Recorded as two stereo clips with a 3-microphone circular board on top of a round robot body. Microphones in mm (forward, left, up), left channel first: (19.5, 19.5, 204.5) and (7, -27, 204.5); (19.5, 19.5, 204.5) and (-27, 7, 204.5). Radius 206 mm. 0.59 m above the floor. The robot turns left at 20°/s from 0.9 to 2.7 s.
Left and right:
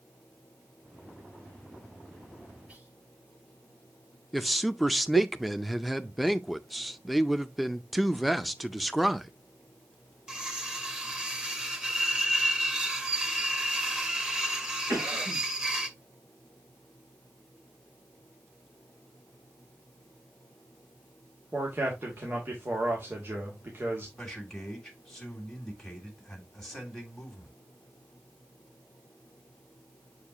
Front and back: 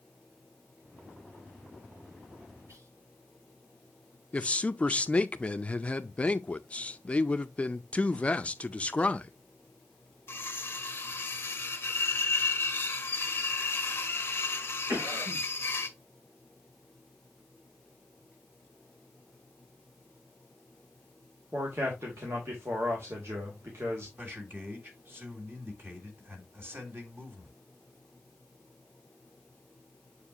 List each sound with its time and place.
2.7 s whispering: 165° right, 2.5 m
4.3 s a man speaking: 15° right, 0.8 m
10.3 s cutlery clinking: 30° right, 1.2 m
14.9 s a cough: 135° right, 3.5 m
21.5 s a man speaking: 145° right, 2 m
24.2 s a man speaking: 155° left, 3 m